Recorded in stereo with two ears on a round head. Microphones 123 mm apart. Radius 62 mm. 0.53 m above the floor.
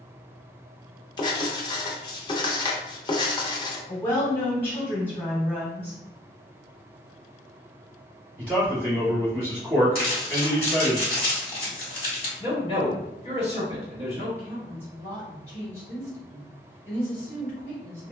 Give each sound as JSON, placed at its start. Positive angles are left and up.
{"t": 1.2, "sound": "writing", "side_deg": 30, "distance_m": 0.5}
{"t": 3.9, "sound": "a woman speaking", "side_deg": 15, "distance_m": 1.2}
{"t": 8.4, "sound": "a man speaking", "side_deg": -15, "distance_m": 1.4}
{"t": 9.9, "sound": "crumpling", "side_deg": 40, "distance_m": 1.4}
{"t": 12.4, "sound": "a man speaking", "side_deg": 30, "distance_m": 1.3}
{"t": 14.4, "sound": "a woman speaking", "side_deg": 15, "distance_m": 1.4}